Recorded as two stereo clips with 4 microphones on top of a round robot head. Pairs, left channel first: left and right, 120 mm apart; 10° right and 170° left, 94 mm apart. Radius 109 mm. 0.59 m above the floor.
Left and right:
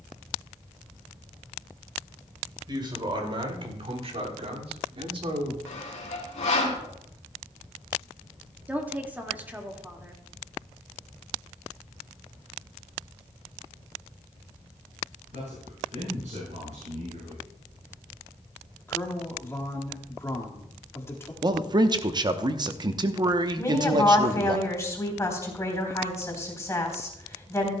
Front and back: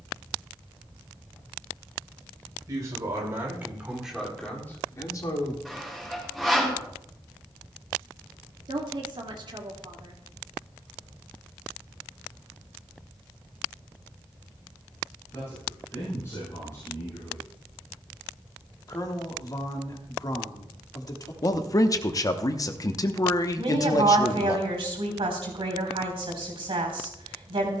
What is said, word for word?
The use of automatic and pump shotguns and silenced. Don't take so much trouble, Father. That's a good thing, said Hanston eagerly. Colonel von Braun of the... While the French bookshop reeks of contemporary Many intellectual... Many of our failures sweep us to greater heights of success than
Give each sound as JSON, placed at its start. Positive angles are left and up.
{"t": 2.7, "sound": "a man speaking", "azimuth_deg": -140, "distance_m": 3.5}
{"t": 5.7, "sound": "sawing", "azimuth_deg": 75, "distance_m": 4.0}
{"t": 8.7, "sound": "a woman speaking", "azimuth_deg": -165, "distance_m": 1.8}
{"t": 15.3, "sound": "a man speaking", "azimuth_deg": -75, "distance_m": 7.5}
{"t": 18.9, "sound": "a man speaking", "azimuth_deg": 25, "distance_m": 1.7}
{"t": 21.4, "sound": "a man speaking", "azimuth_deg": -50, "distance_m": 0.8}
{"t": 23.6, "sound": "a woman speaking", "azimuth_deg": 155, "distance_m": 3.5}